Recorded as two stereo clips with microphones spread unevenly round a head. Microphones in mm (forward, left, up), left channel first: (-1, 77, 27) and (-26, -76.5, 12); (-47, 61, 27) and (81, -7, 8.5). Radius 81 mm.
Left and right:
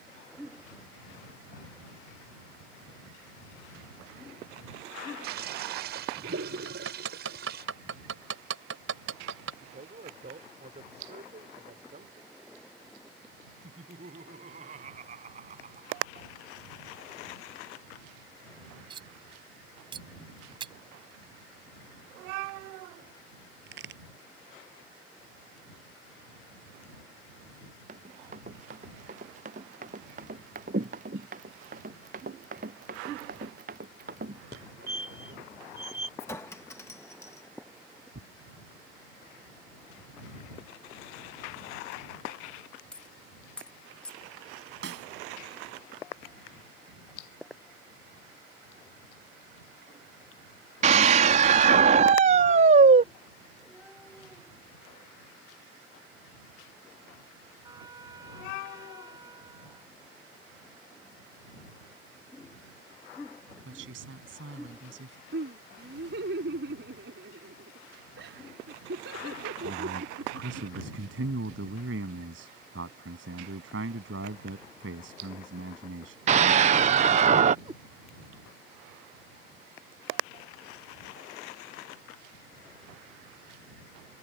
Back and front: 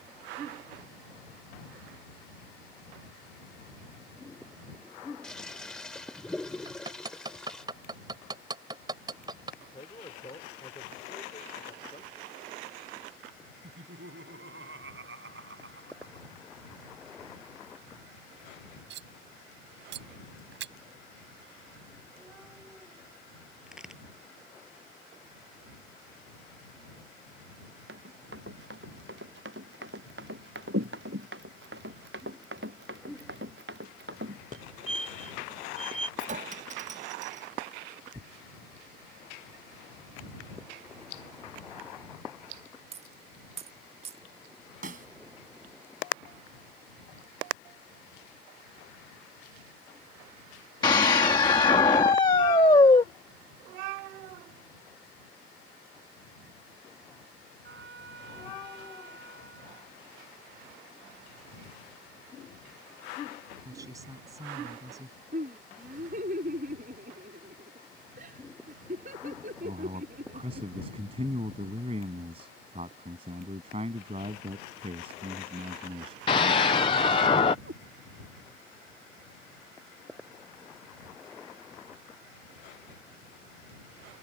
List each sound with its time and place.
5.2 s a toilet flushing: 125° right
6.7 s hammering: 100° right
9.6 s a man speaking: 145° right
13.6 s laughter: 50° right
18.9 s cutlery clinking: 35° right
23.7 s a crack: 115° right
27.9 s running footsteps: 50° right; by 34.4 s 60° right
34.5 s a fire alarm: 70° right
36.2 s a clink: 10° left
38.1 s tearing paper: 95° right
42.9 s a dropped coin: 5° left
44.8 s a snare drum: 75° right
50.8 s a scream: 145° right
57.6 s a trumpet: 30° right
63.6 s a woman speaking: 100° right
65.3 s laughter: 75° right
69.6 s a man speaking: 90° right
76.3 s a scream: 150° right
77.7 s a cat meowing: 30° right